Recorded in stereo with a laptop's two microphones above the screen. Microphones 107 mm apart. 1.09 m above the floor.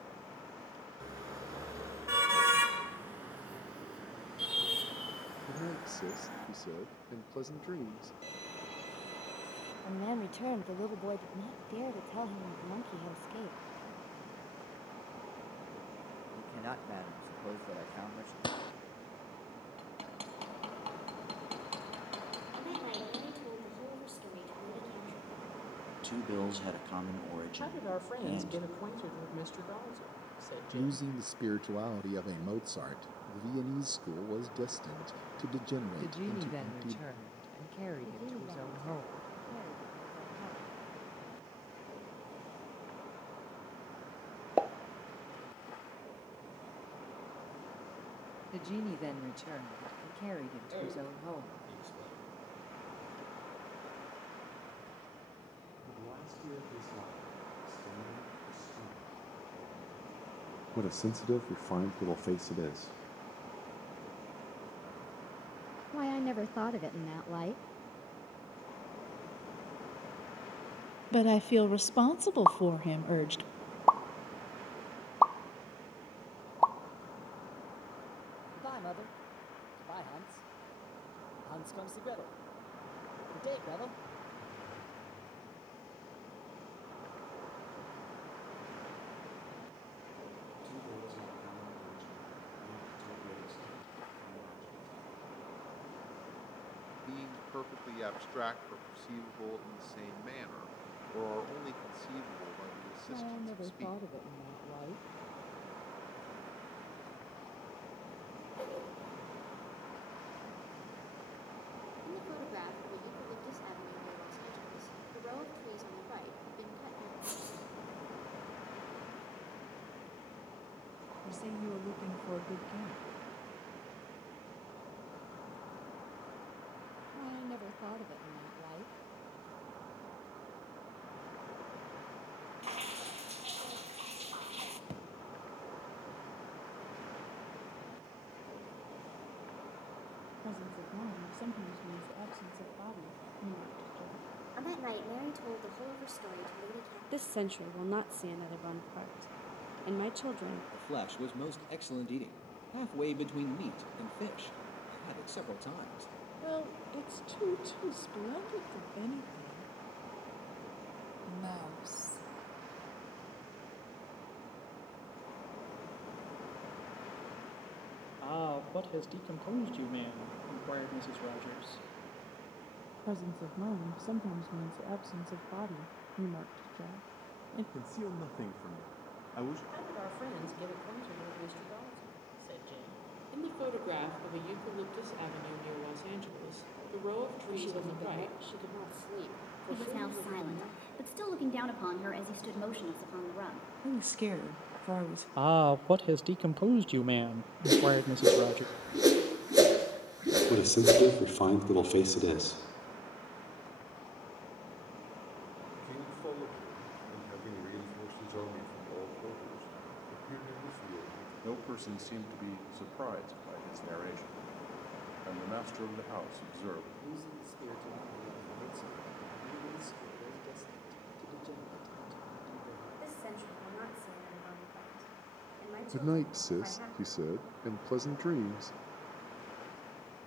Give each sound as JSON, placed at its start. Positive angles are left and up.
{"t": 1.0, "sound": "a car horn", "side_deg": -35, "distance_m": 6.5}
{"t": 5.5, "sound": "a man speaking", "side_deg": 40, "distance_m": 1.3}
{"t": 8.2, "sound": "a violin", "side_deg": 70, "distance_m": 2.5}
{"t": 9.8, "sound": "a woman speaking", "side_deg": 70, "distance_m": 0.6}
{"t": 16.4, "sound": "a man speaking", "side_deg": -20, "distance_m": 1.0}
{"t": 18.4, "sound": "a gunshot", "side_deg": 45, "distance_m": 0.8}
{"t": 19.8, "sound": "hammering", "side_deg": -70, "distance_m": 4.0}
{"t": 22.6, "sound": "a woman speaking", "side_deg": -60, "distance_m": 4.5}
{"t": 26.0, "sound": "a man speaking", "side_deg": -50, "distance_m": 1.9}
{"t": 27.6, "sound": "a woman speaking", "side_deg": 30, "distance_m": 3.5}
{"t": 30.7, "sound": "a man speaking", "side_deg": -40, "distance_m": 0.6}
{"t": 36.0, "sound": "a woman speaking", "side_deg": 10, "distance_m": 0.6}
{"t": 38.0, "sound": "a woman speaking", "side_deg": -15, "distance_m": 1.3}
{"t": 44.6, "sound": "a pop", "side_deg": -10, "distance_m": 0.7}
{"t": 48.5, "sound": "a woman speaking", "side_deg": 5, "distance_m": 1.8}
{"t": 50.7, "sound": "a man speaking", "side_deg": -80, "distance_m": 6.0}
{"t": 55.8, "sound": "a man speaking", "side_deg": -35, "distance_m": 2.5}
{"t": 60.8, "sound": "a man speaking", "side_deg": 25, "distance_m": 0.9}
{"t": 65.9, "sound": "a woman speaking", "side_deg": 10, "distance_m": 0.6}
{"t": 71.1, "sound": "a woman speaking", "side_deg": 85, "distance_m": 0.6}
{"t": 72.5, "sound": "a pop", "side_deg": 10, "distance_m": 0.8}
{"t": 78.6, "sound": "a man speaking", "side_deg": 40, "distance_m": 0.7}
{"t": 84.0, "sound": "footsteps", "side_deg": 20, "distance_m": 5.0}
{"t": 90.6, "sound": "a man speaking", "side_deg": -45, "distance_m": 3.0}
{"t": 97.1, "sound": "a man speaking", "side_deg": 5, "distance_m": 1.3}
{"t": 103.1, "sound": "a woman speaking", "side_deg": 65, "distance_m": 0.8}
{"t": 108.5, "sound": "a whoosh", "side_deg": 15, "distance_m": 5.5}
{"t": 112.0, "sound": "a woman speaking", "side_deg": -35, "distance_m": 2.5}
{"t": 117.2, "sound": "writing", "side_deg": -15, "distance_m": 5.5}
{"t": 121.2, "sound": "a woman speaking", "side_deg": 0, "distance_m": 0.9}
{"t": 127.2, "sound": "a woman speaking", "side_deg": -50, "distance_m": 1.4}
{"t": 132.6, "sound": "dripping", "side_deg": -75, "distance_m": 1.6}
{"t": 134.9, "sound": "a thud", "side_deg": -80, "distance_m": 3.0}
{"t": 140.4, "sound": "a woman speaking", "side_deg": -55, "distance_m": 1.5}
{"t": 144.6, "sound": "a woman speaking", "side_deg": -35, "distance_m": 3.0}
{"t": 147.1, "sound": "a woman speaking", "side_deg": -60, "distance_m": 0.8}
{"t": 150.7, "sound": "a man speaking", "side_deg": 75, "distance_m": 1.2}
{"t": 156.4, "sound": "a woman speaking", "side_deg": 50, "distance_m": 1.6}
{"t": 161.3, "sound": "a woman speaking", "side_deg": -40, "distance_m": 1.6}
{"t": 168.2, "sound": "a man speaking", "side_deg": 55, "distance_m": 2.0}
{"t": 173.1, "sound": "a woman speaking", "side_deg": -40, "distance_m": 1.0}
{"t": 177.7, "sound": "a man speaking", "side_deg": 30, "distance_m": 0.9}
{"t": 179.7, "sound": "a woman speaking", "side_deg": -20, "distance_m": 5.5}
{"t": 183.3, "sound": "a woman speaking", "side_deg": -80, "distance_m": 3.0}
{"t": 187.5, "sound": "a woman speaking", "side_deg": -55, "distance_m": 3.0}
{"t": 189.7, "sound": "a woman speaking", "side_deg": 15, "distance_m": 2.5}
{"t": 193.8, "sound": "a woman speaking", "side_deg": -15, "distance_m": 1.9}
{"t": 195.4, "sound": "a man speaking", "side_deg": -55, "distance_m": 0.5}
{"t": 197.7, "sound": "a whoosh", "side_deg": -35, "distance_m": 5.5}
{"t": 200.5, "sound": "a man speaking", "side_deg": 80, "distance_m": 3.0}
{"t": 205.8, "sound": "a man speaking", "side_deg": 25, "distance_m": 3.5}
{"t": 211.4, "sound": "a man speaking", "side_deg": -30, "distance_m": 2.0}
{"t": 217.0, "sound": "a man speaking", "side_deg": -45, "distance_m": 3.0}
{"t": 223.0, "sound": "a woman speaking", "side_deg": -25, "distance_m": 7.0}
{"t": 225.9, "sound": "a man speaking", "side_deg": -35, "distance_m": 0.7}